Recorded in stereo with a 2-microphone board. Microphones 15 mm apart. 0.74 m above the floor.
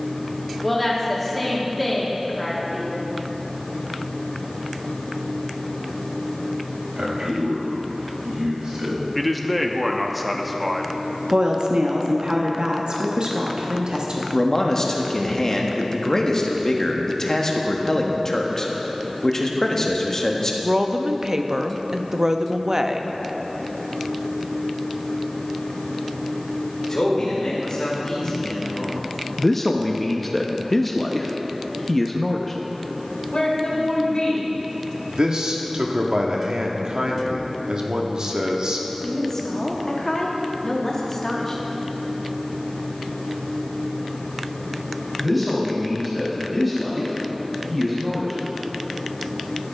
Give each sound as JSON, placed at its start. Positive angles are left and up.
{"t": 0.6, "sound": "a woman speaking", "side_deg": 5, "distance_m": 1.6}
{"t": 7.0, "sound": "a man speaking", "side_deg": -55, "distance_m": 3.5}
{"t": 9.2, "sound": "a man speaking", "side_deg": 0, "distance_m": 0.8}
{"t": 11.3, "sound": "a woman speaking", "side_deg": -50, "distance_m": 0.9}
{"t": 14.3, "sound": "a man speaking", "side_deg": 35, "distance_m": 1.0}
{"t": 20.6, "sound": "a woman speaking", "side_deg": -30, "distance_m": 0.5}
{"t": 26.9, "sound": "a man speaking", "side_deg": 35, "distance_m": 2.5}
{"t": 29.4, "sound": "a man speaking", "side_deg": 15, "distance_m": 0.5}
{"t": 33.3, "sound": "a woman speaking", "side_deg": 75, "distance_m": 3.0}
{"t": 35.1, "sound": "a man speaking", "side_deg": -50, "distance_m": 1.1}
{"t": 39.0, "sound": "a woman speaking", "side_deg": 30, "distance_m": 1.5}
{"t": 45.2, "sound": "a man speaking", "side_deg": 0, "distance_m": 3.0}